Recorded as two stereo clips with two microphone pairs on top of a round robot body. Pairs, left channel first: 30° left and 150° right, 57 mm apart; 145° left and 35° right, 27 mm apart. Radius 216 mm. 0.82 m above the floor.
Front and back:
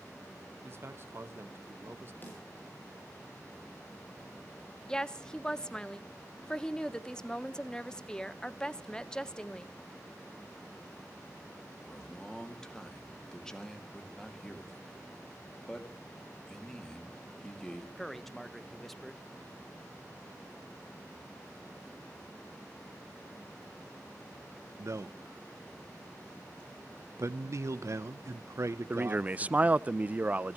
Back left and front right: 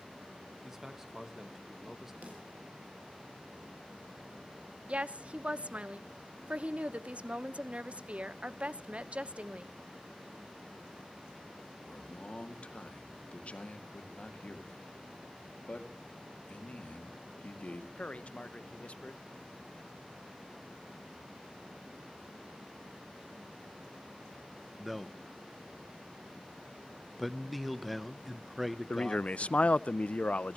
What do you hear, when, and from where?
0.6 s a man speaking: 110° right, 1.6 m
2.2 s a snare drum: 25° right, 7 m
4.9 s a woman speaking: 50° right, 1.2 m
11.8 s a man speaking: 110° left, 2.5 m
17.9 s a man speaking: 120° left, 1.3 m
24.8 s a man speaking: 125° right, 1.0 m
28.9 s a man speaking: 155° left, 0.6 m